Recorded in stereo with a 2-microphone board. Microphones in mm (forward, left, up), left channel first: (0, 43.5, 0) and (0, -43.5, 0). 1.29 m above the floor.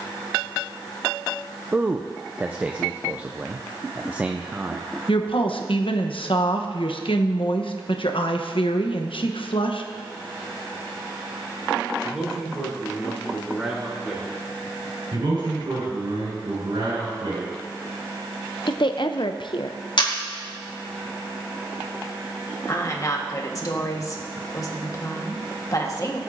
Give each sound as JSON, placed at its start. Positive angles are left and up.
{"t": 1.7, "sound": "a man speaking", "side_deg": -20, "distance_m": 0.5}
{"t": 5.1, "sound": "a woman speaking", "side_deg": 80, "distance_m": 1.0}
{"t": 12.0, "sound": "a man speaking", "side_deg": -5, "distance_m": 4.0}
{"t": 15.1, "sound": "a man speaking", "side_deg": -75, "distance_m": 5.5}
{"t": 18.7, "sound": "a woman speaking", "side_deg": 65, "distance_m": 0.7}
{"t": 20.0, "sound": "a camera shutter", "side_deg": 60, "distance_m": 1.5}
{"t": 22.7, "sound": "a woman speaking", "side_deg": 40, "distance_m": 1.5}